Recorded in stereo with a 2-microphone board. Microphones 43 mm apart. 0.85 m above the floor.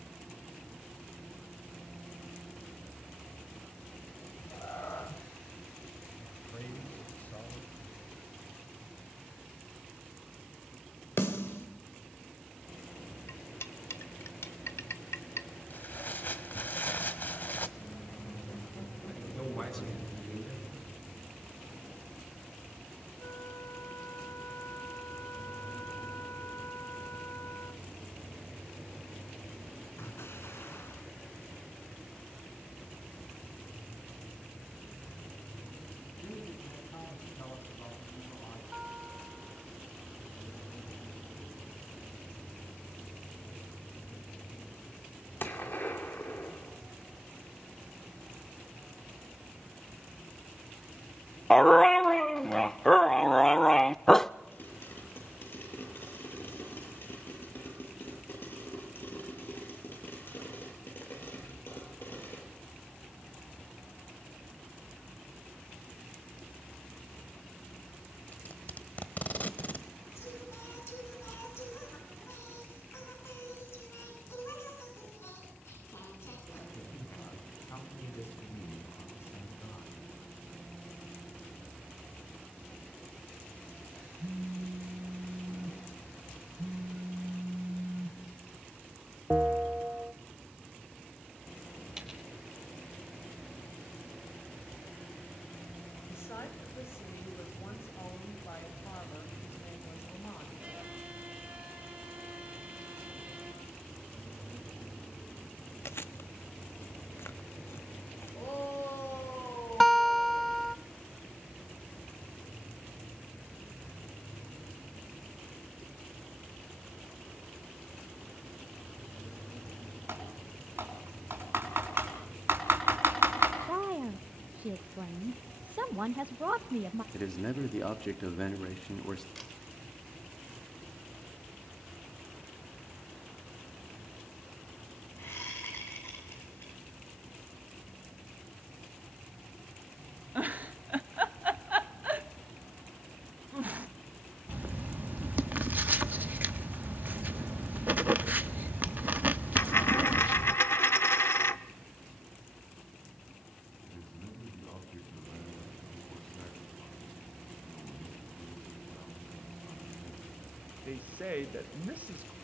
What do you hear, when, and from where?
4.2 s a cat meowing: 50° left (ahead or behind), 2 m; by 5.2 s 75° left (ahead or behind), 2.5 m
6.2 s a man speaking: 40° left (ahead or behind), 4 m
11.2 s a snare drum: 70° left (ahead or behind), 2.5 m
13.3 s cutlery clinking: 85° left, 1.3 m
15.7 s tearing paper: 50° left (ahead or behind), 1.2 m
17.8 s a squeak: 50° left (ahead or behind), 4.5 m
19.1 s a man speaking: 10° left (ahead or behind), 9.5 m
23.2 s a flute: 85° left, 0.9 m
30.0 s an explosion: 70° left (ahead or behind), 2.0 m
36.2 s a man speaking: 70° left (ahead or behind), 7.5 m
38.7 s a guitar: 20° right (ahead or behind), 2 m
45.4 s a gunshot: 55° left (ahead or behind), 3 m
51.5 s a dog barking: 10° left (ahead or behind), 0.6 m
54.5 s a pop: 60° left (ahead or behind), 9 m
61.4 s whispering: 65° left (ahead or behind), 9 m
68.3 s tape being pulled: 40° left (ahead or behind), 1.2 m
70.2 s singing: 85° left, 10 m
76.7 s a man speaking: 75° left (ahead or behind), 6.5 m
84.2 s a phone buzzing: 55° right (ahead or behind), 5.5 m
89.3 s a bell: 25° right (ahead or behind), 0.7 m
92.0 s a dropped coin: 15° right (ahead or behind), 2.5 m
96.1 s a woman speaking: 80° left, 4.5 m
100.6 s a violin: 25° right (ahead or behind), 8.5 m
105.8 s chewing: 70° left (ahead or behind), 1.0 m
108.3 s a shout: 75° left (ahead or behind), 5 m
109.8 s a guitar: 5° left (ahead or behind), 0.6 m
120.1 s typing on a keyboard: 65° right (ahead or behind), 5 m
123.7 s a woman speaking: 35° right (ahead or behind), 0.7 m
127.1 s a man speaking: 15° left (ahead or behind), 1.5 m
129.3 s a camera shutter: 5° left (ahead or behind), 3 m
135.2 s a whoosh: 70° left (ahead or behind), 7.5 m
140.3 s a giggle: 40° right (ahead or behind), 0.6 m
144.5 s writing: 50° right (ahead or behind), 0.8 m
149.6 s a dropped coin: 70° left (ahead or behind), 0.9 m
153.9 s a man speaking: 20° left (ahead or behind), 5.5 m
160.8 s a woman speaking: 40° right (ahead or behind), 1.1 m